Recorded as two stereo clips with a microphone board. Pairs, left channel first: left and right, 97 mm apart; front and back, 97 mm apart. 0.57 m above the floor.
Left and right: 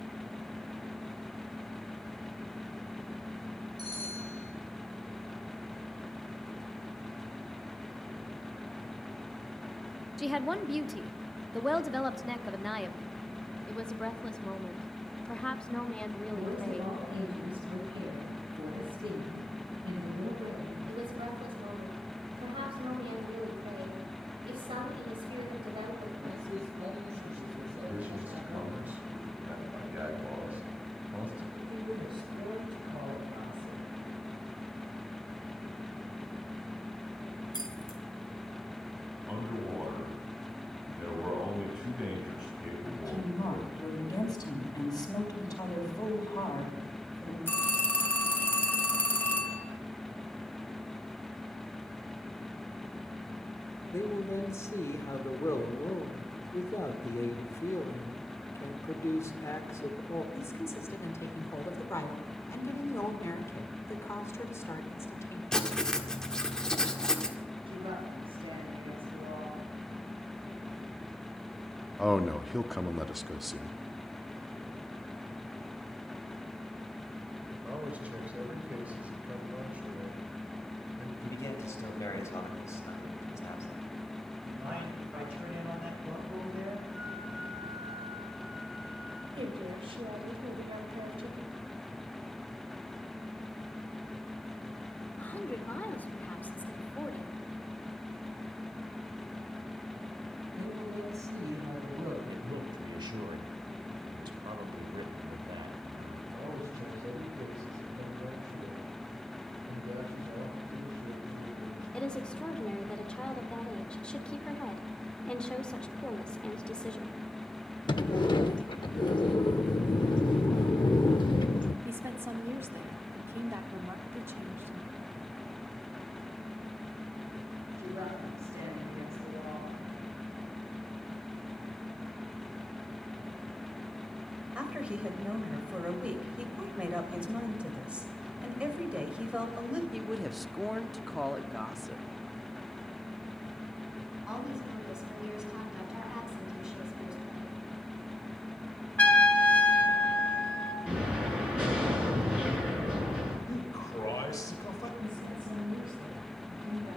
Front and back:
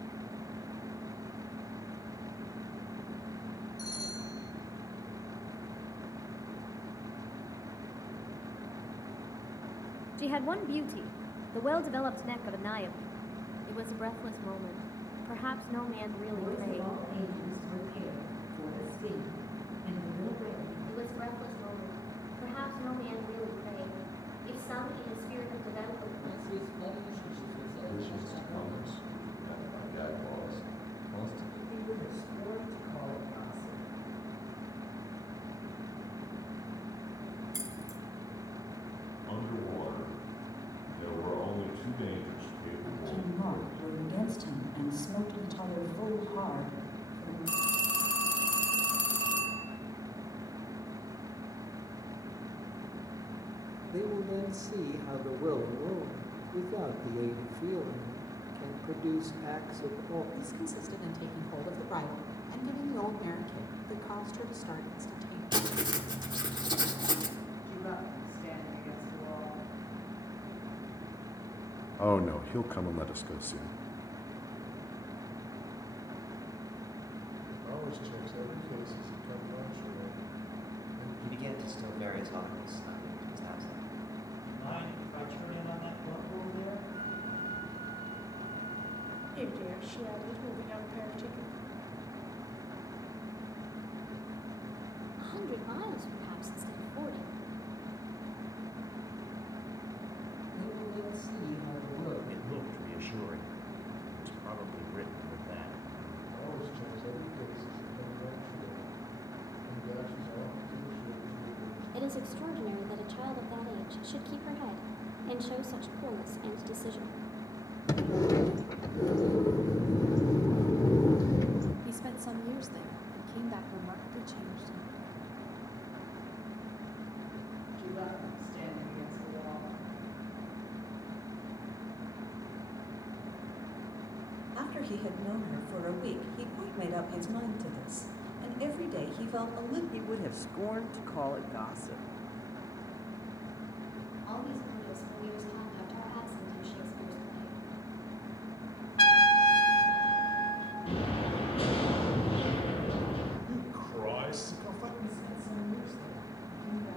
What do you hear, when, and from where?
3.8 s a bell: 50° right, 5.5 m
10.2 s a woman speaking: straight ahead, 0.6 m
13.7 s a woman speaking: 30° left, 0.6 m
16.3 s a woman speaking: 110° right, 5 m
20.9 s a woman speaking: 75° right, 3.5 m
26.2 s a man speaking: 30° right, 4.5 m
27.9 s a man speaking: 15° right, 4 m
31.7 s a woman speaking: 60° right, 9.5 m
37.5 s keys jangling: 130° left, 1.9 m
39.3 s a man speaking: 10° right, 3 m
42.8 s a woman speaking: 35° left, 3 m
47.5 s a phone ringing: 25° left, 2 m
53.9 s a man speaking: 140° left, 1.8 m
60.3 s a woman speaking: 35° left, 2 m
65.5 s writing: 170° left, 1.7 m
67.7 s a woman speaking: 70° right, 4.5 m
72.0 s a man speaking: 5° right, 0.6 m
77.6 s a man speaking: 165° right, 2.5 m
81.2 s a man speaking: 145° left, 3.5 m
84.4 s a man speaking: 15° right, 9 m
86.9 s a flute: 165° left, 8.5 m
89.3 s a woman speaking: 95° right, 2.5 m
95.2 s a woman speaking: 160° left, 1.6 m
100.5 s a man speaking: 35° right, 3.5 m
102.3 s a man speaking: 115° right, 2.5 m
106.3 s a man speaking: 50° right, 7.5 m
111.9 s a woman speaking: 170° left, 1.3 m
117.9 s a sliding door: 55° left, 0.7 m
121.8 s a woman speaking: 145° right, 1.0 m
127.8 s a woman speaking: 150° right, 8.5 m
134.6 s a woman speaking: 165° right, 2.5 m
139.9 s a woman speaking: straight ahead, 0.6 m
144.3 s a woman speaking: 5° right, 4.5 m
149.0 s a trumpet: 15° left, 2 m
150.8 s an explosion: 10° right, 8.5 m
153.5 s a man speaking: 140° left, 3 m
155.0 s a woman speaking: 65° right, 7 m